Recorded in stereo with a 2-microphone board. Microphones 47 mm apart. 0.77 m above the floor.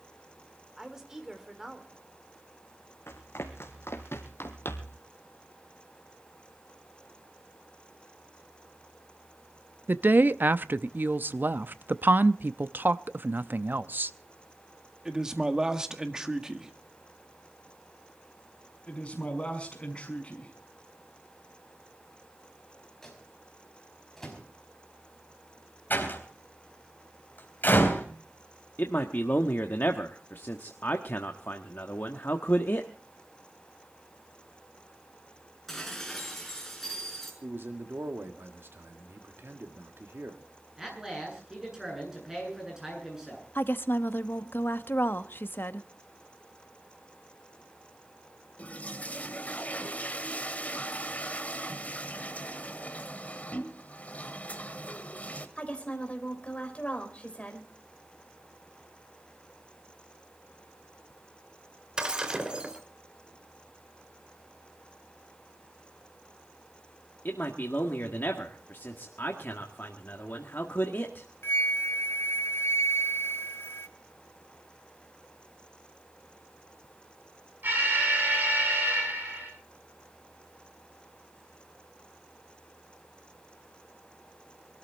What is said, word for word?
I was eager for knowledge. The day after the eels left, the pond people talked of nothing else. It is my last entreaty. It is my last entreaty. It might be lonelier than ever, for since I cannot find another one, how could it? He was in the doorway by this time, and he pretended not to hear. At last, he determined to pay for the type himself. I guess my mother won't go after all, she said. I guess my mother won't go after all, she said. It might be lonelier than ever, for since I cannot find another one, how could it?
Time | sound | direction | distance
0.8 | a woman speaking | 10° right (ahead or behind) | 2.5 m
3.1 | running footsteps | 70° left (ahead or behind) | 3 m
9.9 | a woman speaking | 50° right (ahead or behind) | 0.6 m
15.1 | a man speaking | 15° right (ahead or behind) | 1.6 m
18.9 | a man speaking | 25° left (ahead or behind) | 6 m
23.0 | a microwave | 10° left (ahead or behind) | 4.5 m
25.9 | a door slam | 45° left (ahead or behind) | 3.5 m
28.8 | a man speaking | 45° left (ahead or behind) | 1.0 m
35.7 | dishes clattering | 10° left (ahead or behind) | 5.5 m
37.4 | a man speaking | 55° right (ahead or behind) | 1.9 m
40.8 | a man speaking | 10° right (ahead or behind) | 8.5 m
43.5 | a woman speaking | 45° left (ahead or behind) | 0.9 m
48.6 | a toilet flushing | 35° left (ahead or behind) | 1.6 m
55.6 | a woman speaking | 25° left (ahead or behind) | 3.5 m
62.0 | breaking glass | 20° right (ahead or behind) | 3 m
67.2 | a man speaking | 45° left (ahead or behind) | 1.8 m
71.4 | a flute | 60° left (ahead or behind) | 1.0 m
77.6 | an alarm | 45° right (ahead or behind) | 10 m